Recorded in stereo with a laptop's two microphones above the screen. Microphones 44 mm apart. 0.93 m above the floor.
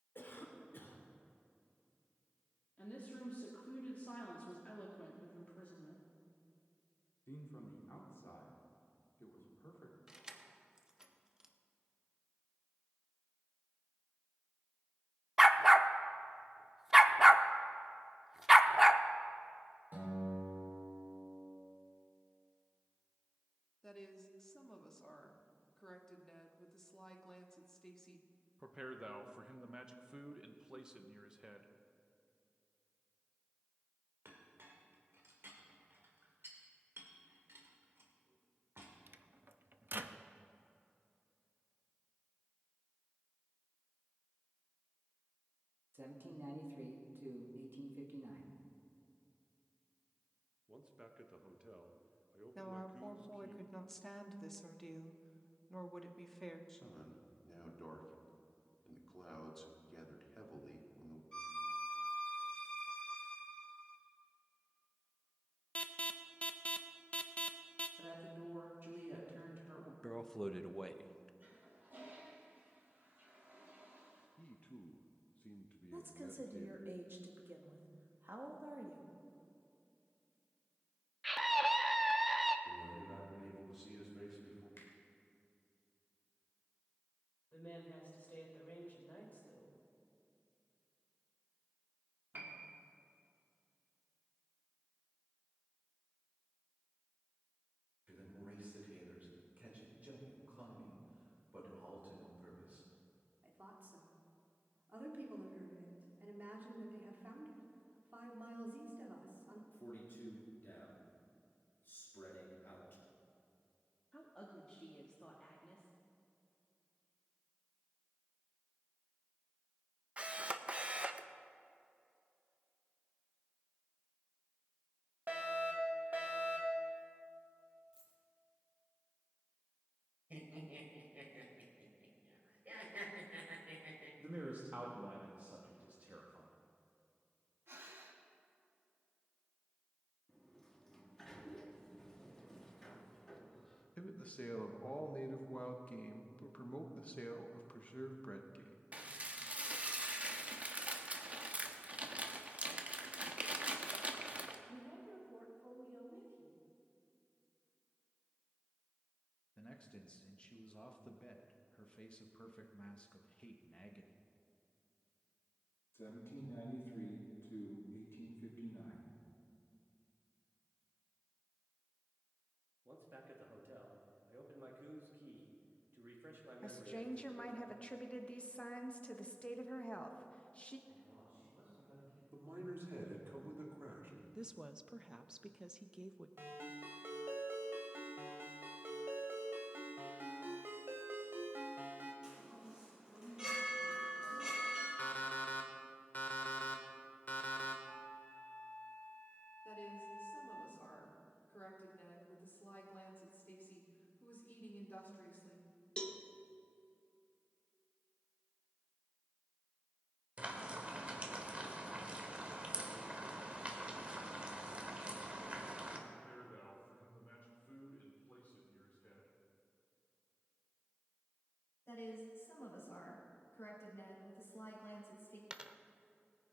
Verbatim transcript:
And this room's secluded silence was eloquent of imprisonment. Seen from the outside, it was perfect. That is, some of us are, corrected Ned with a sly glance at Stacy. Prepare thou for him the magic food and place it near his head. seventeen ninety-three to eighteen fifty-nine. Once back at the hotel, I opened now my our poor boy key. Could not stand this ordeal, nor would it be fair. Sun now darkened, and the clouds gathered heavily on the... But at the door, Juliet turned her... Girl floated away. He, too, seemed to be... Let's consider your age to begin with. How old are you? The man has to stay at the ranch at night still. To then race the tailors, catch a giant climbing, but halted on purpose. I thought so. Other people had heard of it, and imagined that they had found it, five miles east of us. On forty-two down, spreading out. How ugly she is, thought Agnes. The merest outline of the subject is terrifying. Prohibit the sale of all native wild game, but promote the sale of preserved bred game. You have your portfolio with you. The next instant, she was off the bed, her face a perfect mask of hate and agony. seventeen ninety-three to eighteen fifty-nine. Once back at the hotel, I opened my Coos key to refresh my memory. A stranger might have attributed these signs to the state of her health. She... The miner's head had come with a crash. This was, perhaps, because he gave what... industriously. Prepare thou for him the magic food and place it near his head. That is, some of us are, corrected Ned with a sly glance at Steve.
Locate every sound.
0.1 s a cough: 60° left (ahead or behind), 2.5 m
2.8 s a woman speaking: 40° left (ahead or behind), 1.9 m
7.3 s a man speaking: 80° left, 2.5 m
10.1 s keys jangling: 15° right (ahead or behind), 1.1 m
15.4 s a dog barking: 10° right (ahead or behind), 0.6 m
19.9 s a guitar: 50° right (ahead or behind), 3 m
23.8 s a woman speaking: 15° left (ahead or behind), 1.6 m
28.6 s a man speaking: 20° right (ahead or behind), 0.8 m
34.2 s a clink: 70° right (ahead or behind), 2 m
39.1 s a microwave: 55° right (ahead or behind), 0.6 m
45.9 s a man speaking: 65° right (ahead or behind), 1.9 m
50.7 s a man speaking: 25° right (ahead or behind), 0.8 m
52.5 s a woman speaking: 10° left (ahead or behind), 1.3 m
56.7 s a man speaking: 10° left (ahead or behind), 2 m
61.3 s a violin: 20° left (ahead or behind), 1.8 m
65.8 s an alarm: 30° left (ahead or behind), 0.7 m
68.0 s a woman speaking: 55° right (ahead or behind), 1.6 m
70.0 s a man speaking: 15° left (ahead or behind), 0.6 m
71.4 s a toilet flushing: 55° right (ahead or behind), 3.5 m
74.4 s a man speaking: 35° left (ahead or behind), 0.7 m
75.9 s a woman speaking: 60° right (ahead or behind), 1.5 m
81.2 s a scream: centre (ahead or behind), 1.3 m
82.7 s a man speaking: 10° right (ahead or behind), 2 m
84.8 s a finger snap: 75° left (ahead or behind), 2.5 m
87.5 s a woman speaking: 45° left (ahead or behind), 3.5 m
92.3 s a piano: 50° right (ahead or behind), 1.9 m
98.1 s a man speaking: 40° right (ahead or behind), 4 m
103.4 s a woman speaking: 50° right (ahead or behind), 1.9 m
109.7 s a man speaking: 55° left (ahead or behind), 2 m
114.1 s a woman speaking: 25° left (ahead or behind), 1.7 m
120.2 s a camera shutter: 30° right (ahead or behind), 0.5 m
125.3 s a fire alarm: 45° right (ahead or behind), 2 m
127.9 s a dropped coin: 20° right (ahead or behind), 3.5 m
130.3 s laughter: 40° right (ahead or behind), 3.5 m
134.2 s a man speaking: 45° right (ahead or behind), 1.4 m
137.7 s breathing: 70° right (ahead or behind), 1.3 m
140.3 s a sliding door: 15° left (ahead or behind), 1.6 m
144.0 s a man speaking: 30° left (ahead or behind), 1.1 m
148.9 s dishes clattering: 35° right (ahead or behind), 1.1 m
154.7 s a woman speaking: 65° right (ahead or behind), 5.5 m
159.6 s a man speaking: 25° left (ahead or behind), 1.1 m
165.9 s a man speaking: 75° left (ahead or behind), 4.5 m
172.8 s a man speaking: 65° right (ahead or behind), 2 m
176.6 s a woman speaking: 30° left (ahead or behind), 0.9 m
180.9 s a man speaking: 45° right (ahead or behind), 4 m
182.3 s a man speaking: 65° right (ahead or behind), 1.9 m
184.3 s a woman speaking: 20° right (ahead or behind), 0.5 m
186.4 s a ringtone: 65° right (ahead or behind), 1.7 m
192.2 s a chime: 20° right (ahead or behind), 5.5 m
195.0 s an alarm clock: 45° left (ahead or behind), 1.1 m
197.8 s a flute: 55° left (ahead or behind), 3.5 m
199.7 s a woman speaking: 45° left (ahead or behind), 2 m
206.0 s a cowbell: 25° left (ahead or behind), 0.8 m
210.4 s frying: 30° right (ahead or behind), 1.6 m
216.1 s a man speaking: 50° left (ahead or behind), 2 m
221.9 s a woman speaking: 80° left, 4 m
225.5 s a dropped coin: 25° right (ahead or behind), 0.7 m